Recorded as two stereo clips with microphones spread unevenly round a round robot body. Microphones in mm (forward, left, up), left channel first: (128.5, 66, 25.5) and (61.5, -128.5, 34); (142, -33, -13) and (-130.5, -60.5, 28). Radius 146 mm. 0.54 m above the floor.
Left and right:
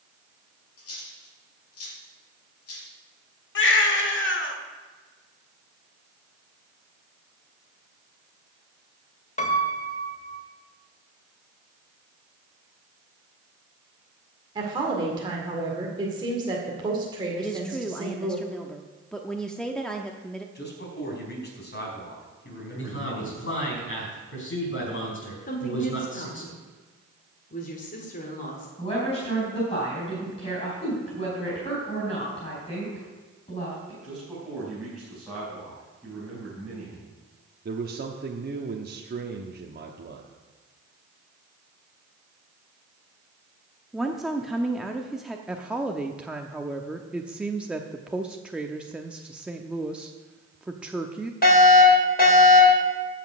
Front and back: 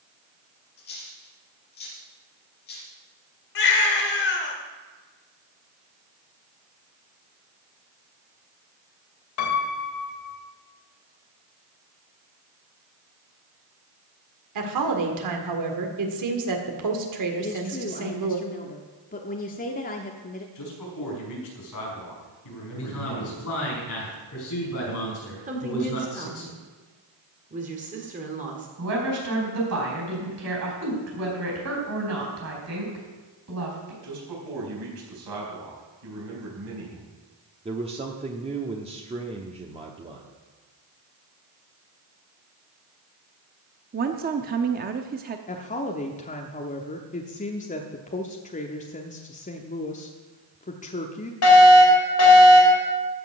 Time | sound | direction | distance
0.8 | a dropped coin | 65° left | 4 m
3.5 | a baby crying | 50° left | 1.4 m
9.4 | a piano | 20° left | 1.6 m
14.6 | a woman speaking | straight behind | 1.9 m
17.4 | a woman speaking | 10° right | 0.9 m
20.6 | a man speaking | 35° left | 4.5 m
22.8 | a man speaking | 50° left | 5 m
25.5 | a woman speaking | 120° left | 1.6 m
28.8 | a woman speaking | 140° left | 4.5 m
34.0 | a man speaking | 165° left | 4.5 m
37.6 | a man speaking | 105° right | 1.0 m
43.9 | a woman speaking | 160° left | 0.6 m
45.5 | a woman speaking | 25° right | 0.8 m
51.4 | a fire alarm | 35° left | 3.5 m